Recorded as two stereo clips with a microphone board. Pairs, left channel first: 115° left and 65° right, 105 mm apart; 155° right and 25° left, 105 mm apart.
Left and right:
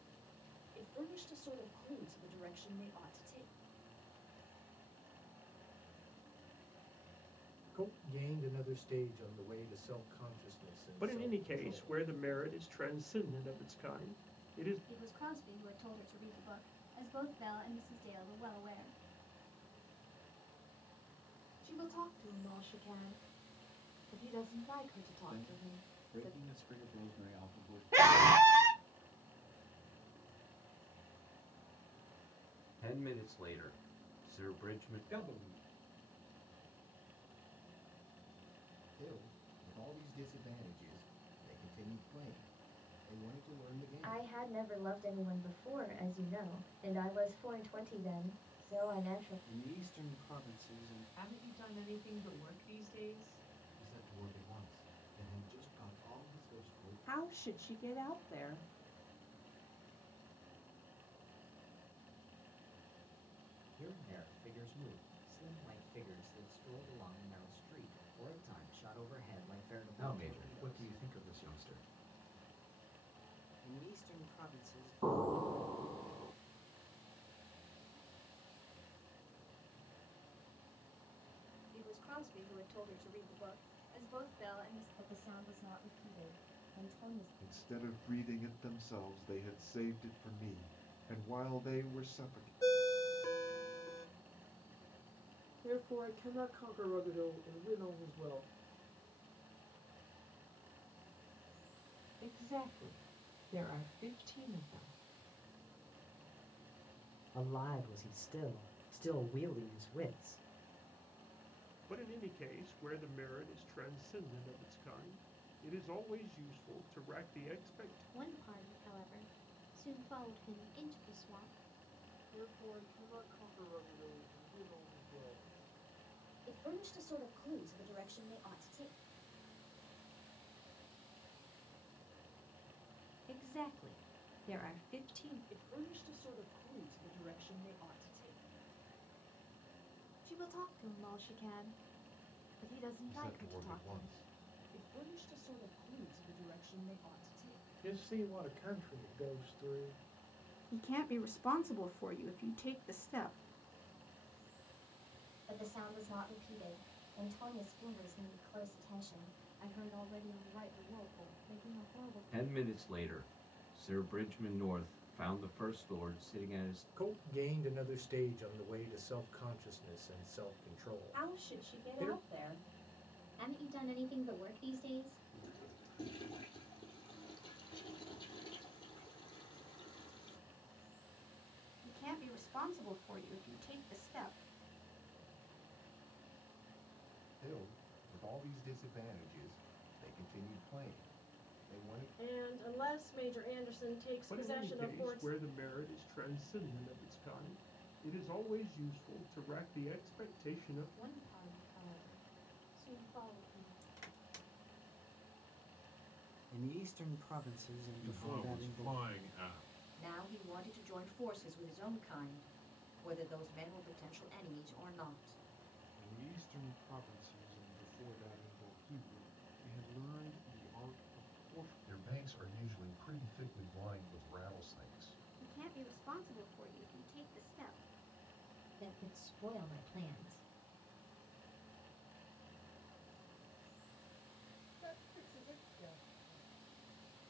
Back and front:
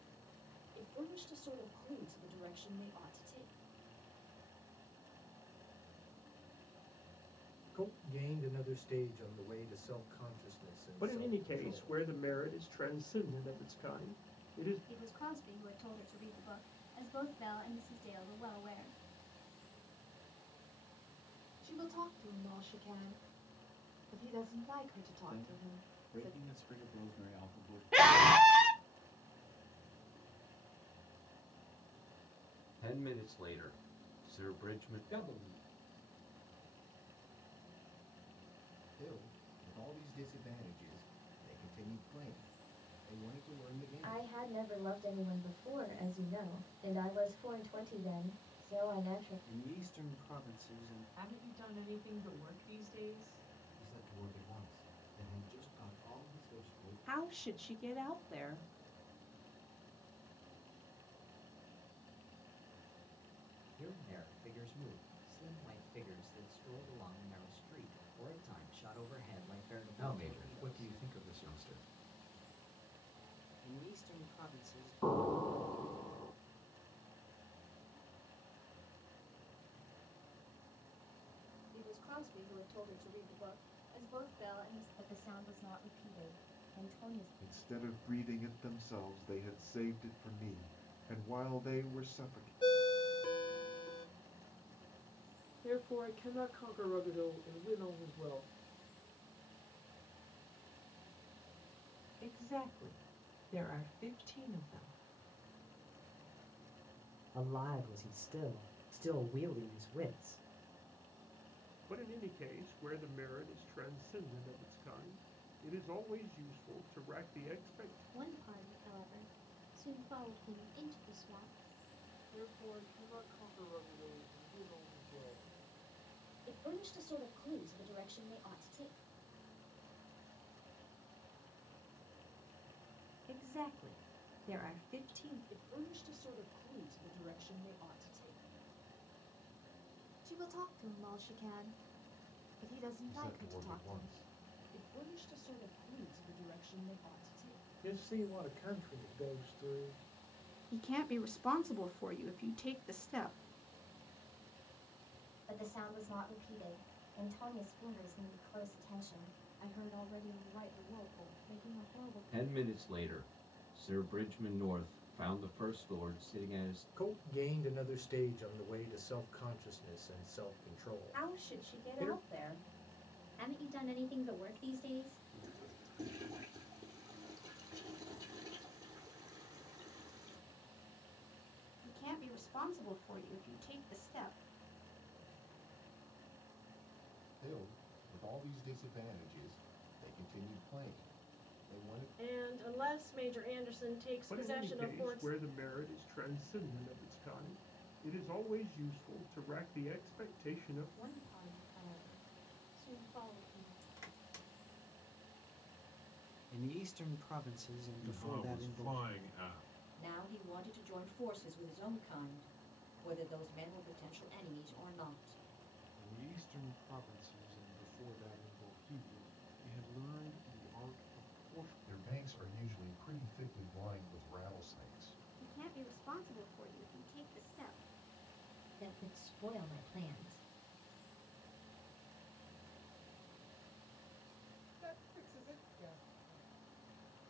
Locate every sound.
0.8 s a woman speaking: straight ahead, 1.7 m
7.7 s a man speaking: 105° right, 1.5 m
11.0 s a man speaking: 155° right, 1.0 m
14.9 s a woman speaking: 105° right, 2.5 m
21.6 s a woman speaking: 50° left, 1.6 m
25.3 s a man speaking: 105° right, 2.0 m
27.9 s a scream: 55° right, 0.8 m
32.8 s a man speaking: 165° left, 1.2 m
35.1 s a man speaking: 135° right, 2.5 m
39.0 s a man speaking: 80° right, 2.5 m
44.0 s a woman speaking: 5° left, 1.5 m
49.5 s a man speaking: 155° left, 1.0 m
51.2 s a woman speaking: 65° left, 1.8 m
53.8 s a man speaking: 105° right, 2.5 m
57.1 s a woman speaking: 120° left, 0.9 m
63.8 s a man speaking: 45° right, 1.3 m
70.0 s a man speaking: 40° right, 1.3 m
73.6 s a man speaking: 165° left, 0.9 m
75.0 s an explosion: 95° right, 3 m
81.7 s a woman speaking: 10° left, 1.5 m
85.0 s a woman speaking: 80° right, 1.9 m
87.4 s a man speaking: 150° left, 0.8 m
92.6 s a ringtone: 170° left, 0.7 m
95.6 s a man speaking: 85° right, 0.8 m
102.2 s a woman speaking: 95° right, 1.7 m
107.3 s a man speaking: 55° left, 0.8 m
111.9 s a man speaking: 30° left, 0.7 m
118.1 s a woman speaking: 35° left, 1.1 m
122.3 s a man speaking: 90° right, 2.5 m
126.5 s a woman speaking: 15° right, 1.8 m
133.3 s a woman speaking: 45° left, 0.9 m
135.5 s a woman speaking: straight ahead, 1.0 m
140.2 s a woman speaking: 55° left, 0.9 m
143.1 s a man speaking: 175° right, 1.4 m
144.7 s a woman speaking: 120° right, 1.8 m
147.8 s a man speaking: 140° right, 1.3 m
150.7 s a woman speaking: 135° left, 0.7 m
155.5 s a woman speaking: 95° right, 2.5 m
159.6 s a woman speaking: 115° right, 2.5 m
162.3 s a man speaking: 20° left, 1.8 m
167.0 s a man speaking: 115° right, 1.0 m
171.1 s a woman speaking: 100° right, 2.5 m
173.4 s a woman speaking: 90° right, 2 m
175.3 s a toilet flushing: 75° left, 1.2 m
181.8 s a woman speaking: 150° right, 2.5 m
187.4 s a man speaking: 5° right, 2 m
192.2 s a woman speaking: 75° left, 1.5 m
194.3 s a man speaking: 150° left, 1.2 m
200.9 s a woman speaking: 165° left, 1.4 m
203.8 s crushing: 25° right, 1.7 m
206.5 s a man speaking: 60° right, 0.7 m
208.0 s a man speaking: 130° right, 1.8 m
210.0 s a woman speaking: 160° right, 2 m
216.0 s a man speaking: 25° right, 0.7 m
221.9 s a man speaking: 100° right, 3 m
225.4 s a woman speaking: 115° right, 0.9 m
228.8 s a woman speaking: 85° right, 1.5 m
234.8 s a woman speaking: 75° left, 1.6 m